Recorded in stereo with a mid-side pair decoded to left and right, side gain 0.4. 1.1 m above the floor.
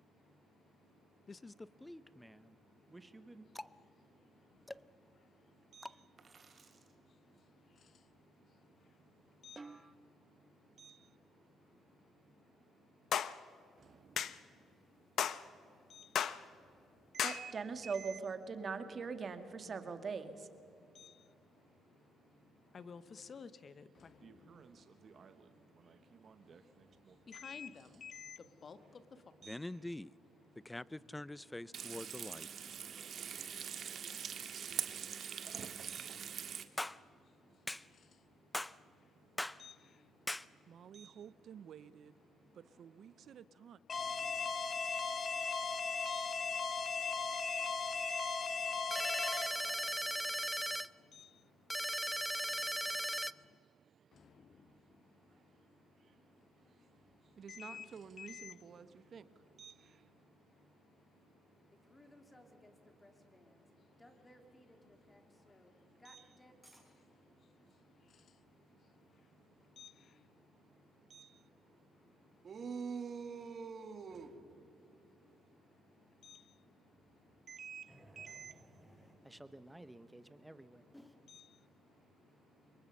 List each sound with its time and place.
1.3 s a man speaking: 35° left, 0.5 m; by 3.5 s 20° right, 1.4 m
3.5 s ticking: 10° left, 0.5 m
6.2 s a dropped coin: 45° right, 2 m
9.6 s a snare drum: 25° right, 0.8 m
13.1 s a clap: 65° left, 0.8 m
17.2 s a woman speaking: 45° right, 1.9 m
22.7 s a woman speaking: 45° left, 1.1 m
24.2 s a man speaking: 55° right, 1.2 m
27.3 s a woman speaking: 45° left, 1.5 m
29.4 s a man speaking: 10° left, 0.5 m
31.7 s frying: 60° right, 1.3 m
36.8 s a clap: 10° left, 0.6 m
40.7 s a woman speaking: 65° right, 0.5 m
43.9 s an alarm: 45° left, 2 m
48.9 s a ringtone: 5° right, 0.5 m
57.4 s a woman speaking: 50° right, 1.2 m
61.7 s a woman speaking: 15° left, 3 m
66.6 s cutlery clinking: 5° left, 6.5 m
72.4 s a shout: 50° right, 1.6 m
77.9 s breathing: straight ahead, 4.5 m
79.2 s a man speaking: 10° right, 1.1 m
80.9 s a whoosh: 5° left, 2.0 m